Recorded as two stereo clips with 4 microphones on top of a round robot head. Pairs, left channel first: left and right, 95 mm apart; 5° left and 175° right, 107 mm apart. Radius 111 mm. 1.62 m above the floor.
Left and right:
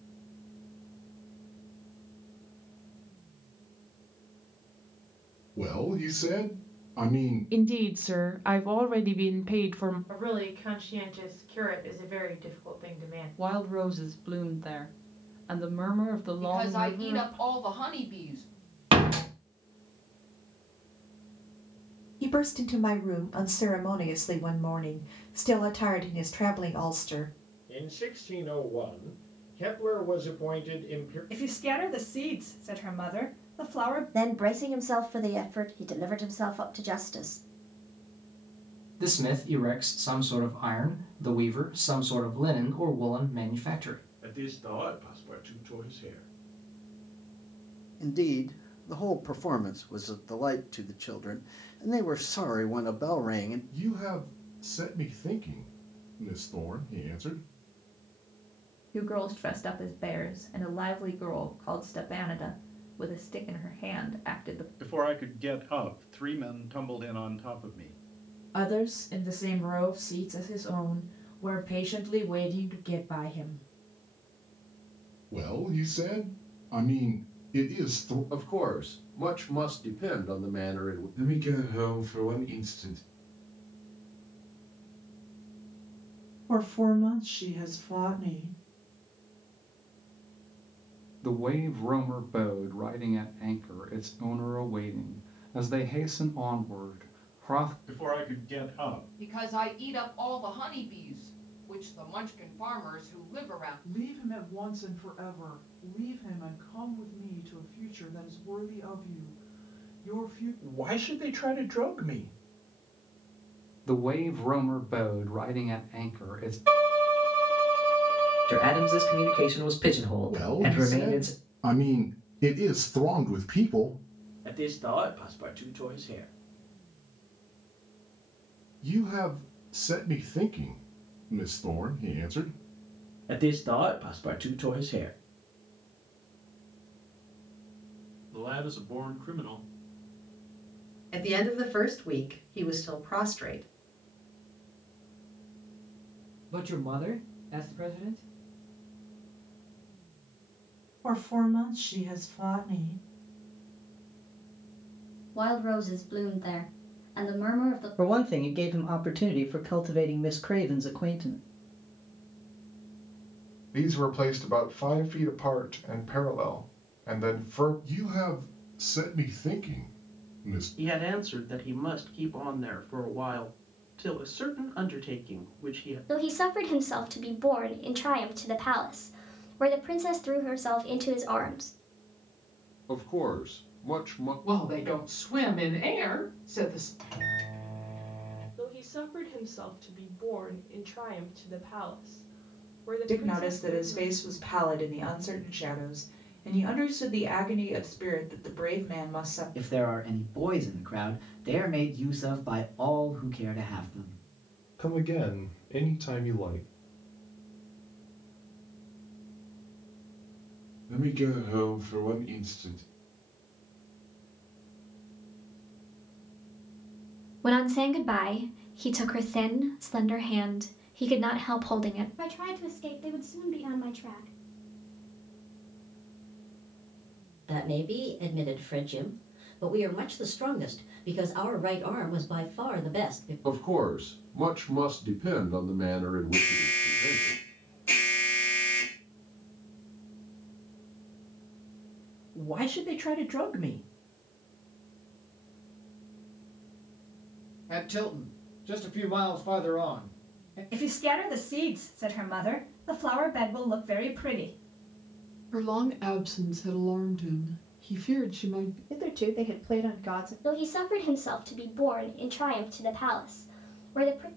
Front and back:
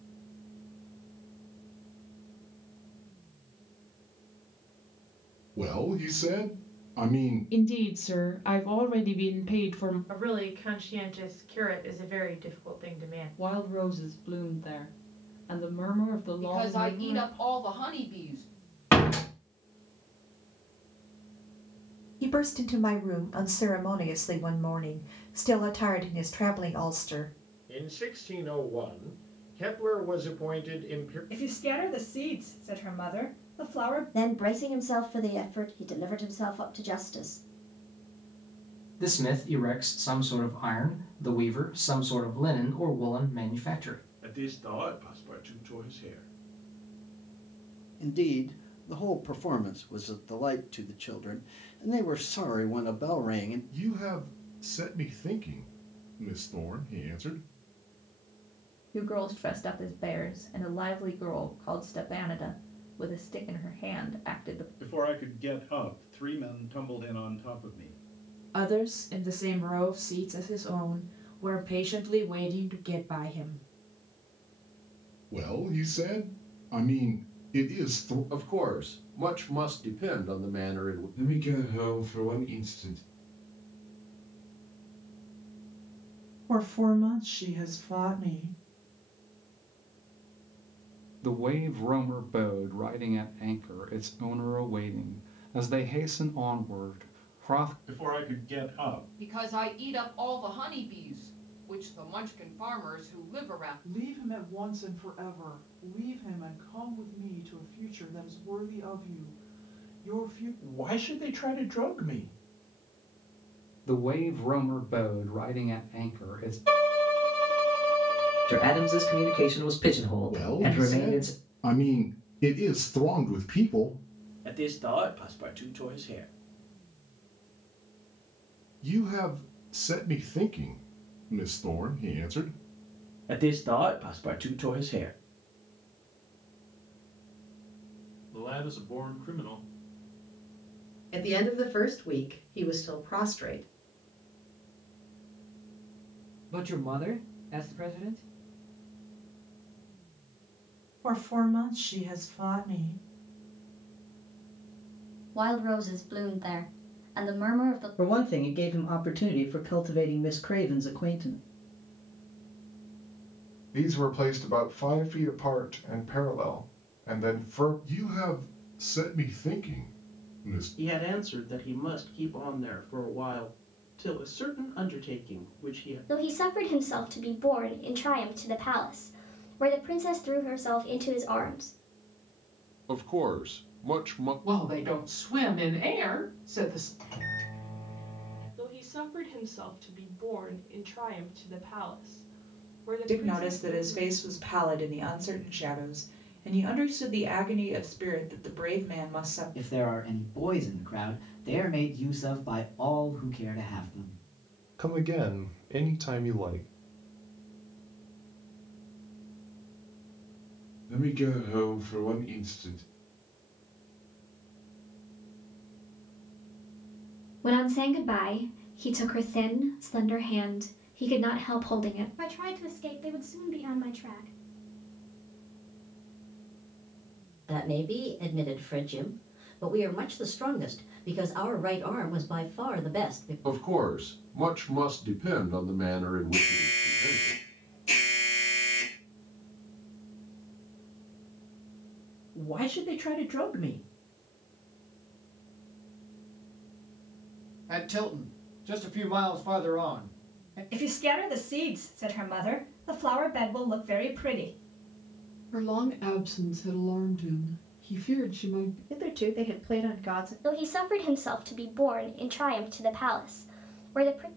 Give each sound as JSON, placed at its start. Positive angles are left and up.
{"t": 5.6, "sound": "a man speaking", "azimuth_deg": 145, "distance_m": 1.5}
{"t": 7.5, "sound": "a woman speaking", "azimuth_deg": -15, "distance_m": 0.5}
{"t": 10.1, "sound": "a woman speaking", "azimuth_deg": -150, "distance_m": 1.4}
{"t": 13.4, "sound": "a woman speaking", "azimuth_deg": -10, "distance_m": 0.6}
{"t": 16.4, "sound": "a woman speaking", "azimuth_deg": 15, "distance_m": 1.5}
{"t": 18.9, "sound": "a door slam", "azimuth_deg": -70, "distance_m": 0.8}
{"t": 22.2, "sound": "a woman speaking", "azimuth_deg": 50, "distance_m": 0.7}
{"t": 27.7, "sound": "a man speaking", "azimuth_deg": 105, "distance_m": 0.7}
{"t": 31.3, "sound": "a woman speaking", "azimuth_deg": 5, "distance_m": 0.9}
{"t": 34.1, "sound": "a woman speaking", "azimuth_deg": -25, "distance_m": 1.0}
{"t": 39.0, "sound": "a man speaking", "azimuth_deg": -55, "distance_m": 1.5}
{"t": 44.2, "sound": "a man speaking", "azimuth_deg": -145, "distance_m": 1.1}
{"t": 48.0, "sound": "a man speaking", "azimuth_deg": 30, "distance_m": 0.5}
{"t": 53.7, "sound": "a man speaking", "azimuth_deg": -160, "distance_m": 0.6}
{"t": 58.9, "sound": "a woman speaking", "azimuth_deg": 30, "distance_m": 0.5}
{"t": 64.8, "sound": "a man speaking", "azimuth_deg": -10, "distance_m": 0.8}
{"t": 68.5, "sound": "a woman speaking", "azimuth_deg": 145, "distance_m": 1.5}
{"t": 75.3, "sound": "a man speaking", "azimuth_deg": -140, "distance_m": 0.8}
{"t": 78.3, "sound": "a man speaking", "azimuth_deg": 165, "distance_m": 1.2}
{"t": 81.2, "sound": "a man speaking", "azimuth_deg": -35, "distance_m": 2.5}
{"t": 86.5, "sound": "a woman speaking", "azimuth_deg": -160, "distance_m": 1.1}
{"t": 91.2, "sound": "a man speaking", "azimuth_deg": -175, "distance_m": 0.6}
{"t": 97.9, "sound": "a man speaking", "azimuth_deg": 165, "distance_m": 2.0}
{"t": 99.2, "sound": "a woman speaking", "azimuth_deg": 155, "distance_m": 1.5}
{"t": 103.8, "sound": "a woman speaking", "azimuth_deg": 150, "distance_m": 1.8}
{"t": 110.6, "sound": "a man speaking", "azimuth_deg": -35, "distance_m": 1.7}
{"t": 113.9, "sound": "a man speaking", "azimuth_deg": 10, "distance_m": 0.9}
{"t": 116.7, "sound": "a violin", "azimuth_deg": -35, "distance_m": 1.3}
{"t": 118.5, "sound": "a man speaking", "azimuth_deg": -20, "distance_m": 2.0}
{"t": 120.3, "sound": "a man speaking", "azimuth_deg": -40, "distance_m": 0.6}
{"t": 124.5, "sound": "a man speaking", "azimuth_deg": -140, "distance_m": 1.0}
{"t": 128.8, "sound": "a man speaking", "azimuth_deg": -140, "distance_m": 0.6}
{"t": 133.3, "sound": "a man speaking", "azimuth_deg": -130, "distance_m": 0.5}
{"t": 138.3, "sound": "a man speaking", "azimuth_deg": -50, "distance_m": 1.5}
{"t": 141.1, "sound": "a woman speaking", "azimuth_deg": 10, "distance_m": 2.0}
{"t": 146.5, "sound": "a man speaking", "azimuth_deg": -130, "distance_m": 0.6}
{"t": 151.0, "sound": "a woman speaking", "azimuth_deg": -160, "distance_m": 1.8}
{"t": 155.3, "sound": "a woman speaking", "azimuth_deg": 135, "distance_m": 1.1}
{"t": 158.0, "sound": "a man speaking", "azimuth_deg": -5, "distance_m": 0.6}
{"t": 163.7, "sound": "a man speaking", "azimuth_deg": 15, "distance_m": 1.2}
{"t": 167.8, "sound": "a man speaking", "azimuth_deg": -50, "distance_m": 1.4}
{"t": 170.8, "sound": "a woman speaking", "azimuth_deg": -15, "distance_m": 2.0}
{"t": 176.1, "sound": "a woman speaking", "azimuth_deg": 0, "distance_m": 1.1}
{"t": 182.9, "sound": "a man speaking", "azimuth_deg": 145, "distance_m": 0.5}
{"t": 184.4, "sound": "a woman speaking", "azimuth_deg": 160, "distance_m": 2.0}
{"t": 187.0, "sound": "a microwave", "azimuth_deg": -5, "distance_m": 1.7}
{"t": 188.6, "sound": "a woman speaking", "azimuth_deg": 180, "distance_m": 2.0}
{"t": 193.1, "sound": "a woman speaking", "azimuth_deg": 170, "distance_m": 1.2}
{"t": 199.6, "sound": "a man speaking", "azimuth_deg": -15, "distance_m": 1.2}
{"t": 204.8, "sound": "a man speaking", "azimuth_deg": 135, "distance_m": 0.6}
{"t": 210.9, "sound": "a man speaking", "azimuth_deg": -55, "distance_m": 1.0}
{"t": 217.4, "sound": "a woman speaking", "azimuth_deg": 0, "distance_m": 1.0}
{"t": 222.2, "sound": "a woman speaking", "azimuth_deg": -175, "distance_m": 0.7}
{"t": 227.5, "sound": "a woman speaking", "azimuth_deg": -105, "distance_m": 0.9}
{"t": 233.4, "sound": "a man speaking", "azimuth_deg": -130, "distance_m": 1.2}
{"t": 236.3, "sound": "an alarm", "azimuth_deg": 25, "distance_m": 1.4}
{"t": 242.3, "sound": "a man speaking", "azimuth_deg": 20, "distance_m": 0.5}
{"t": 247.7, "sound": "a man speaking", "azimuth_deg": 135, "distance_m": 1.2}
{"t": 250.7, "sound": "a woman speaking", "azimuth_deg": -155, "distance_m": 2.0}
{"t": 255.5, "sound": "a woman speaking", "azimuth_deg": -5, "distance_m": 0.7}
{"t": 258.9, "sound": "a woman speaking", "azimuth_deg": -150, "distance_m": 0.5}
{"t": 260.4, "sound": "a woman speaking", "azimuth_deg": 110, "distance_m": 0.8}